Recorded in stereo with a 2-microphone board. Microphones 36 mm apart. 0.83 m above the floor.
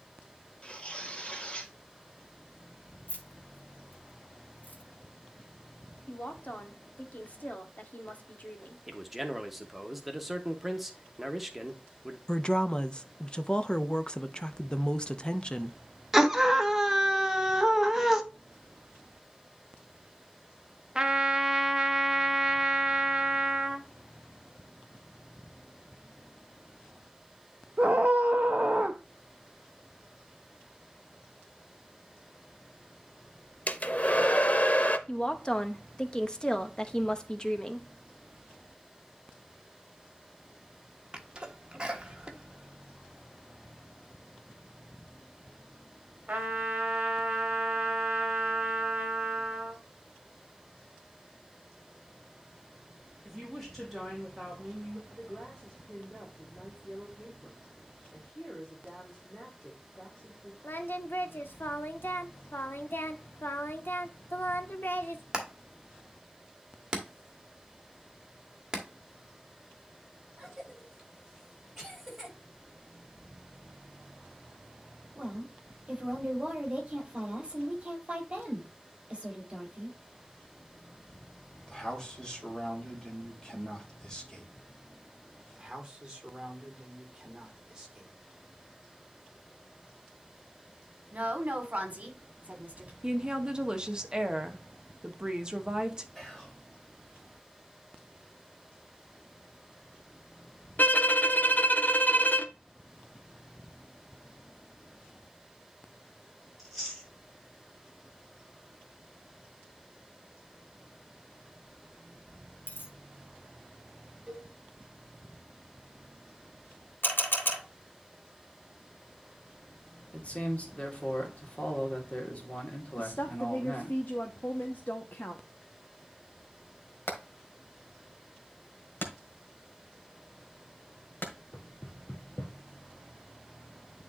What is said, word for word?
He walked on, thinking still that he must be dreaming. It was generally supposed that a certain Prince Narishkin would... Her dramas, which of all her works have attracted the most attention, He walked on, thinking still that he must be dreaming. If you wish to dine without me, you... The glass is pinned up with nice yellow paper. And here is a damask napkin. London Bridge is falling down, falling down, falling down. The London Bridge is... Well, if we're underwater, they can't fight us, and we can't fight them, asserted Dorothy. The house is surrounded, and you cannot escape. The house is surrounded, and you cannot escape. No, no, Phronsie, said Mister He inhaled the delicious air. The breeze revived him. It seems, therefore, to follow that there is one intellect in all men. The stuff the niggers feed you on Pullmans don't count.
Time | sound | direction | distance
0.6 | tearing paper | 35° left (ahead or behind) | 2.0 m
3.1 | keys jangling | 55° left (ahead or behind) | 1.5 m
6.1 | a woman speaking | 50° left (ahead or behind) | 1.5 m
8.9 | a man speaking | 5° right (ahead or behind) | 1.1 m
12.3 | a woman speaking | 30° left (ahead or behind) | 0.6 m
16.1 | a scream | 5° right (ahead or behind) | 1.1 m
20.9 | a trumpet | 20° right (ahead or behind) | 0.7 m
27.8 | a scream | 35° right (ahead or behind) | 0.6 m
33.7 | a hair dryer | 40° left (ahead or behind) | 0.7 m
35.1 | a woman speaking | 20° left (ahead or behind) | 0.8 m
41.1 | a sneeze | 20° right (ahead or behind) | 1.4 m
46.3 | a trumpet | 40° right (ahead or behind) | 1.6 m
53.2 | a woman speaking | 5° left (ahead or behind) | 3.5 m
55.1 | a woman speaking | 15° left (ahead or behind) | 1.9 m
60.6 | singing | 75° left (ahead or behind) | 0.7 m
65.3 | hammering | 20° right (ahead or behind) | 1.8 m
70.4 | a cough | 5° right (ahead or behind) | 4 m
75.2 | a woman speaking | 30° right (ahead or behind) | 4.5 m
81.7 | a man speaking | 20° left (ahead or behind) | 3 m
85.5 | a man speaking | 15° right (ahead or behind) | 2.5 m
91.1 | a woman speaking | 40° right (ahead or behind) | 2 m
93.0 | a woman speaking | 20° right (ahead or behind) | 1.0 m
96.2 | whispering | 5° left (ahead or behind) | 4.5 m
100.8 | a violin | 60° left (ahead or behind) | 0.6 m
106.6 | chewing | centre (ahead or behind) | 4 m
112.7 | a dropped coin | 65° left (ahead or behind) | 1.2 m
114.3 | a cowbell | 20° right (ahead or behind) | 5 m
117.0 | a camera shutter | 80° left | 2 m
120.1 | a man speaking | 40° left (ahead or behind) | 2 m
123.0 | a woman speaking | 65° left (ahead or behind) | 0.9 m
127.1 | hammering | 75° left (ahead or behind) | 1.7 m
131.5 | knocking | 65° left (ahead or behind) | 1.3 m